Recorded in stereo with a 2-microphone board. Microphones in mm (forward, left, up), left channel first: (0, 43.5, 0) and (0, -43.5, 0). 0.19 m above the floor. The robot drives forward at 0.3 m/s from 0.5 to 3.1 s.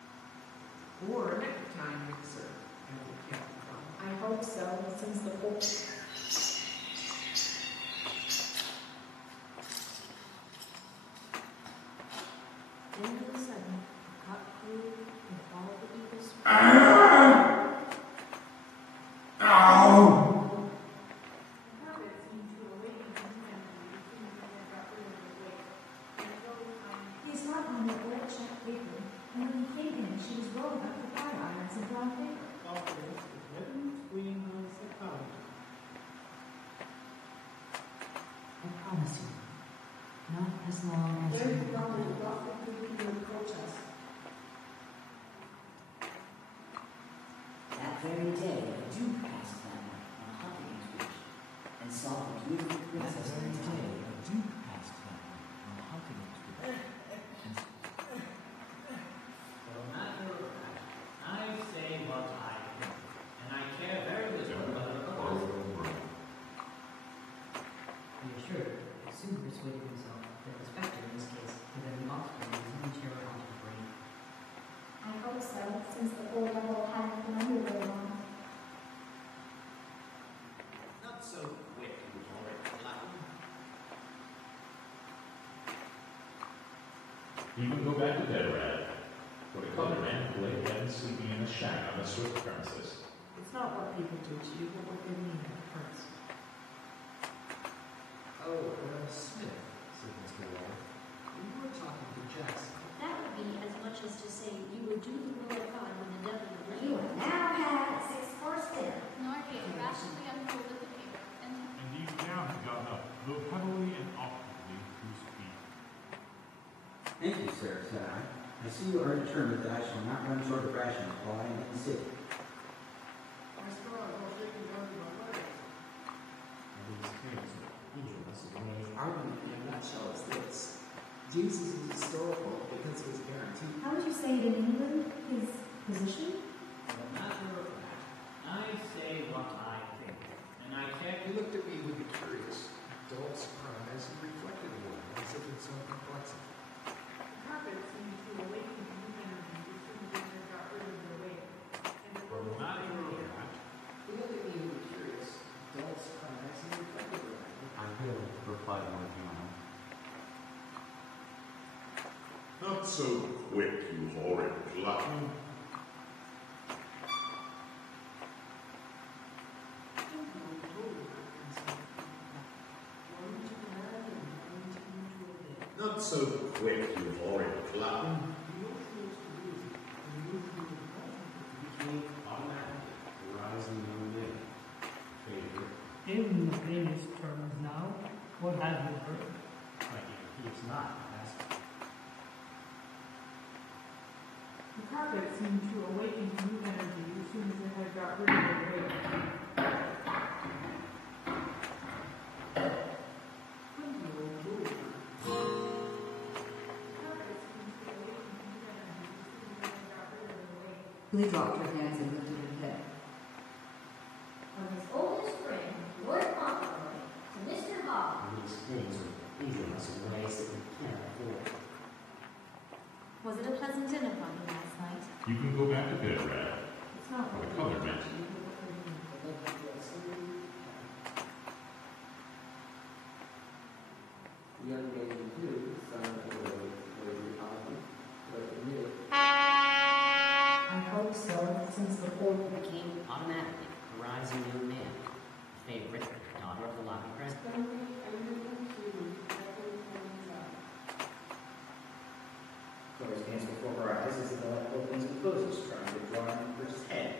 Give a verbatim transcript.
Or a nectarine mixer, as it kept from. I hope so, since the Pope. Then all of a sudden, a cock crew and all the eagles screamed. He's not on the wet check paper, and when he came in, she was rolling up the fire irons in brown paper. Office is written between us account. I promise you, not as long as you have been. Protest. That very day, the Duke passed them on a hunting expedition and saw the beautiful princess. That very day, the Duke passed them on a hunting expedition. So, matter of fact, I say what I think, and I care very little whether others will. Be assured, he soon persuaded himself that the spectre in this case would have the offspring of his own terror out of the brain. I hope so, since the poor devil hadn't been under very long. Not so quick, you horrid clown. You can go back to bed, Rad. But a colored man who lay dead and sleeping in a shack on the Swift premises. It's not what people do to you, but what they mean at first. Oh, uh, Smith, said Mister Waller. We were talking to Jackson. That would be as much as to say you would do the will of God when the devil would let you. You now have six course dinner. Norgate rashly unfolded the paper and... And these gowns got up, though heavily and awkwardly to his feet. Thank you, sir, said I. I see you are determined that I shall not run short of rations while I am in the city. I still have no thinking down to my legs. I was curious. Argument in a nutshell is this. Jesus is historical because of his guarantee. How would you say it in England? His position? Well, matter of fact, I say what I think, and I can't. He looked at me with a curious, dull surprise and reflected a while as if in some complexity. The carpet seemed to awaken new energy as soon as they got rid of the weight. And the well, matter of fact, he looked at me with a curious, dull surprise and reflected a while. I will, replied Lord John. Not so quick, you horrid glutton. Not so quick, you horrid glutton. Automatically rising on the favor. In the famous terms now, what have you heard? My dear, he is not asking. The carpet seemed to awaken new energy as soon as it had got rid of the weight. Lee dropped her hands and lifted her head. From his oldest friend, Lord Fauntleroy, to Mister Hall. These things are hindering us in ways that we can't afford. Was it a pleasant dinner party last night? You can go back to bed, Rad. It's not what the color meant. The young lady, too, son of the Lady Holly, was admitted. I hope so, since the Pope became automatically a rising young man, favorite daughter of the lobby president. Closed hands before her eyes as the light opens and closes, trying to draw in her head.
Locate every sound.
1.0 s a woman speaking: 20° left (ahead or behind), 1.2 m; by 3.9 s 15° left (ahead or behind), 1.5 m
4.0 s a woman speaking: 10° left (ahead or behind), 2 m
5.6 s a bird: 55° left (ahead or behind), 1.7 m
8.5 s a zipper: 25° left (ahead or behind), 1.0 m
12.9 s a woman speaking: 10° right (ahead or behind), 1.2 m
16.4 s a shout: 55° left (ahead or behind), 2.5 m
21.6 s a woman speaking: 40° left (ahead or behind), 2 m
27.2 s a woman speaking: 40° right (ahead or behind), 1.3 m
32.6 s a man speaking: 35° left (ahead or behind), 1.5 m
38.6 s a woman speaking: 20° right (ahead or behind), 1.2 m
41.3 s a woman speaking: 60° left (ahead or behind), 2.5 m
47.8 s a man speaking: 5° right (ahead or behind), 3 m
53.0 s a man speaking: 10° right (ahead or behind), 1.0 m
56.6 s crying: 80° left, 1.3 m
59.7 s a man speaking: 40° left (ahead or behind), 2.5 m
64.5 s a man speaking: 5° right (ahead or behind), 1.5 m
68.2 s a man speaking: centre (ahead or behind), 1.5 m
75.0 s a woman speaking: 35° left (ahead or behind), 1.9 m
81.0 s a man speaking: 10° left (ahead or behind), 1.9 m
87.6 s a man speaking: 25° left (ahead or behind), 2.5 m
93.4 s a woman speaking: 20° right (ahead or behind), 1.1 m
98.4 s a man speaking: 20° left (ahead or behind), 1.5 m
103.0 s a woman speaking: 10° left (ahead or behind), 1.1 m
106.8 s a woman speaking: 20° left (ahead or behind), 1.2 m
109.2 s a woman speaking: centre (ahead or behind), 1.1 m
111.8 s a man speaking: 20° left (ahead or behind), 1.1 m
117.2 s a man speaking: 25° left (ahead or behind), 1.6 m
123.6 s a man speaking: 35° right (ahead or behind), 1.6 m
126.8 s a man speaking: 40° left (ahead or behind), 1.8 m
129.0 s a woman speaking: 40° right (ahead or behind), 1.4 m
133.8 s a woman speaking: 35° left (ahead or behind), 1.3 m
136.9 s a man speaking: 60° left (ahead or behind), 2 m
141.2 s a man speaking: 20° left (ahead or behind), 1.1 m
147.3 s a woman speaking: 10° right (ahead or behind), 2 m
152.3 s a man speaking: 20° left (ahead or behind), 1.2 m
154.1 s a man speaking: 20° right (ahead or behind), 1.7 m
157.8 s a man speaking: 30° right (ahead or behind), 1.1 m
162.6 s a man speaking: 25° right (ahead or behind), 1.8 m
167.1 s a violin: 15° left (ahead or behind), 3.5 m
170.1 s a woman speaking: 10° left (ahead or behind), 1.4 m
175.8 s a man speaking: 40° right (ahead or behind), 2 m
178.4 s a man speaking: 20° left (ahead or behind), 2.5 m
181.5 s a man speaking: 60° left (ahead or behind), 2.5 m
186.1 s a woman speaking: 20° right (ahead or behind), 1.1 m
189.9 s a man speaking: 20° left (ahead or behind), 1.7 m
194.8 s a woman speaking: 45° left (ahead or behind), 1.4 m
198.3 s typing on a keyboard: 5° right (ahead or behind), 3 m
203.7 s a woman speaking: 15° right (ahead or behind), 1.9 m
205.2 s a guitar: 80° left, 2 m
206.8 s a woman speaking: 40° right (ahead or behind), 2.5 m
211.1 s a woman speaking: 25° left (ahead or behind), 1.4 m
214.6 s a woman speaking: 45° left (ahead or behind), 3 m
218.2 s a man speaking: 60° left (ahead or behind), 2.5 m
223.2 s a woman speaking: 5° left (ahead or behind), 1.1 m
225.3 s a man speaking: 15° left (ahead or behind), 1.4 m
226.9 s a woman speaking: 30° right (ahead or behind), 1.8 m
229.1 s a man speaking: 15° right (ahead or behind), 2.5 m
234.6 s a man speaking: 15° right (ahead or behind), 1.7 m
239.1 s a trumpet: 10° right (ahead or behind), 0.7 m
240.7 s a woman speaking: 20° right (ahead or behind), 1.6 m
242.5 s a man speaking: centre (ahead or behind), 1.1 m
247.4 s a woman speaking: 20° right (ahead or behind), 3 m
253.0 s a man speaking: 10° left (ahead or behind), 3 m